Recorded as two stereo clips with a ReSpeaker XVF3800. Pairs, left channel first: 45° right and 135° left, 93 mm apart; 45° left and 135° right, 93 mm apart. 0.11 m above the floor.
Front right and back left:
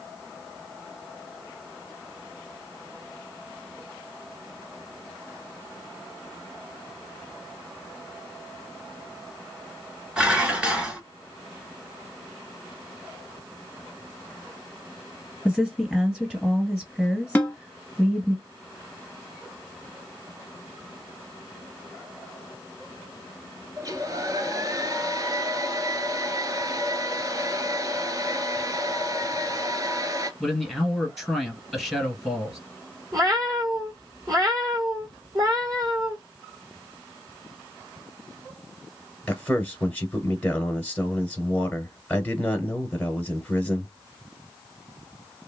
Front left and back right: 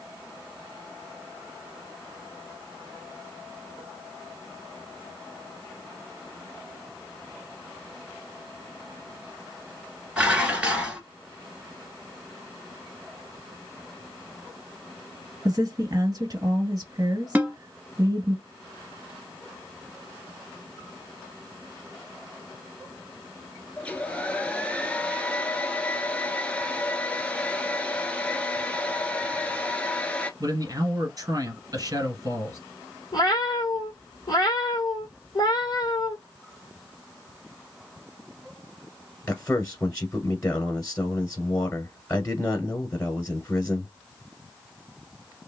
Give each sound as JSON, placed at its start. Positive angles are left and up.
{"t": 10.2, "sound": "dishes clattering", "azimuth_deg": -175, "distance_m": 0.9}
{"t": 15.4, "sound": "a woman speaking", "azimuth_deg": -150, "distance_m": 1.3}
{"t": 17.4, "sound": "a snare drum", "azimuth_deg": -90, "distance_m": 0.8}
{"t": 23.8, "sound": "a hair dryer", "azimuth_deg": 115, "distance_m": 0.9}
{"t": 30.4, "sound": "a man speaking", "azimuth_deg": -140, "distance_m": 1.4}
{"t": 33.1, "sound": "a cat meowing", "azimuth_deg": 90, "distance_m": 1.3}
{"t": 39.3, "sound": "a man speaking", "azimuth_deg": 20, "distance_m": 1.1}